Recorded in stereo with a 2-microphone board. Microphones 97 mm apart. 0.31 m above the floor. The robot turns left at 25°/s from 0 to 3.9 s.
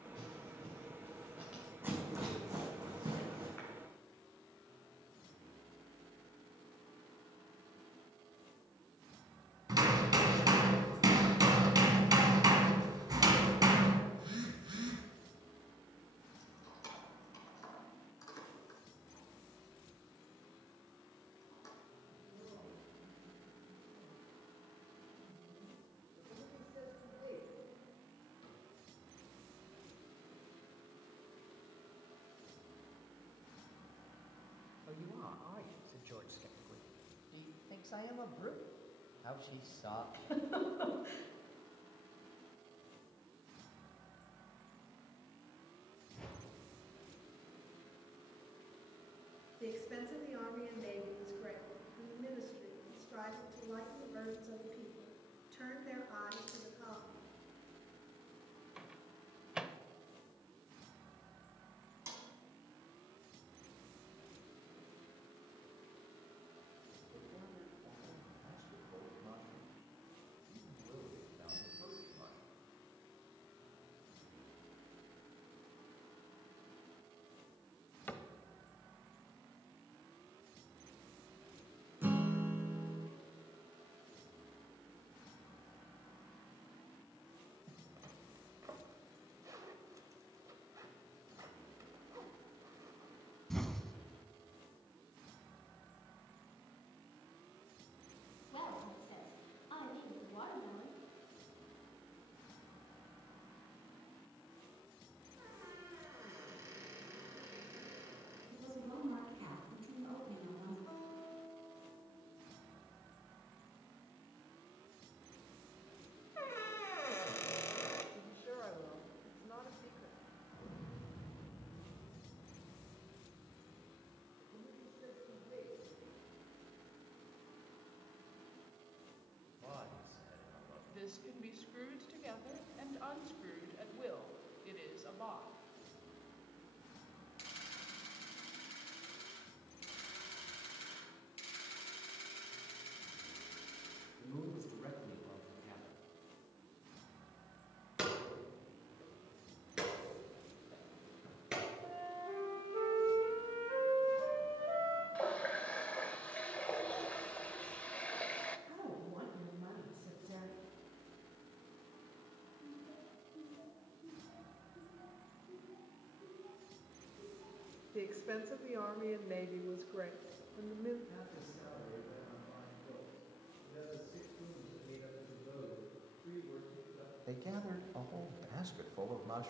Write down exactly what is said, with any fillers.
Oh, you are, are you? Said George skeptically. She thinks I am a brute. How she sucks. The expense of the Army and Navy was great, and the ministry, in striving to lighten the burdens of the people, turned their eyes to the colony. They found it a fantastic bowl of mushrooms. Even Willie had found the first mushroom. Well, Princess, I think it's a watermelon. It was a well-marked cap between the opening of one's eye. To be sure I will. It's not a secret. The committee says to wait. But, he said in a low, this can be screwed together and unscrewed at will. It is a bomb. The moon was directly above the cabin. I don't want your money, said Sarah. The expense of the Army and Navy was great, and the min- Captain's salary went on buying books. He had the six rooms that made up his abode. Three were heaped up. They gathered a whole basket full of mushrooms.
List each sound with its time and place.
0.1 s crumpling: 45° right (ahead or behind), 7 m; by 2.5 s 10° left (ahead or behind), 7 m
1.8 s a rattle: 20° right (ahead or behind), 5.5 m; by 3.5 s 60° right (ahead or behind), 5.5 m
3.6 s a clap: 25° left (ahead or behind), 3 m
9.7 s hammering: 40° right (ahead or behind), 1.8 m
14.1 s a phone buzzing: 55° right (ahead or behind), 2.5 m
16.4 s keys jangling: 35° left (ahead or behind), 3 m
22.1 s a woman speaking: 45° right (ahead or behind), 6 m
26.2 s a man speaking: 55° right (ahead or behind), 7.5 m
28.4 s a cupboard door: 70° left (ahead or behind), 5.5 m
34.9 s a woman speaking: 25° right (ahead or behind), 1.1 m
37.3 s a man speaking: 50° left (ahead or behind), 1.2 m
40.1 s a giggle: 25° left (ahead or behind), 1.8 m
46.1 s a whoosh: 10° left (ahead or behind), 3 m
49.6 s a woman speaking: centre (ahead or behind), 4.5 m
56.3 s a pop: 15° left (ahead or behind), 3 m
58.8 s a microwave: 10° right (ahead or behind), 0.6 m
62.1 s a snare drum: 30° right (ahead or behind), 3 m
67.1 s a man speaking: 35° right (ahead or behind), 1.7 m
71.5 s a bell: 15° right (ahead or behind), 1.1 m
78.1 s a cupboard door: 20° left (ahead or behind), 0.8 m
82.0 s a guitar: 20° right (ahead or behind), 1.3 m
87.7 s a zipper: 35° right (ahead or behind), 1.4 m
93.5 s an explosion: 5° left (ahead or behind), 0.6 m
98.5 s a woman speaking: 65° left (ahead or behind), 3 m
105.4 s a squeak: 30° right (ahead or behind), 3 m
108.5 s a woman speaking: 70° right (ahead or behind), 6 m
110.9 s a guitar: 35° left (ahead or behind), 3 m
116.4 s a squeak: 25° left (ahead or behind), 1.0 m
118.1 s a woman speaking: 20° left (ahead or behind), 1.3 m
120.5 s an explosion: 45° left (ahead or behind), 0.7 m
124.4 s a man speaking: 20° right (ahead or behind), 3.5 m
129.6 s a man speaking: 25° right (ahead or behind), 1.8 m
130.9 s a woman speaking: 10° right (ahead or behind), 1.4 m
137.4 s a camera shutter: 80° left, 4.5 m
144.2 s a man speaking: 30° left (ahead or behind), 2.5 m
148.0 s hammering: 5° right (ahead or behind), 4 m
151.8 s a flute: 60° right (ahead or behind), 5.5 m
155.2 s a running tap: 15° left (ahead or behind), 0.6 m
158.7 s a woman speaking: 60° right (ahead or behind), 3 m
162.6 s laughter: 5° left (ahead or behind), 7 m
167.9 s a woman speaking: 20° right (ahead or behind), 0.9 m
171.1 s a man speaking: 35° left (ahead or behind), 5 m
177.3 s a man speaking: 40° right (ahead or behind), 1.1 m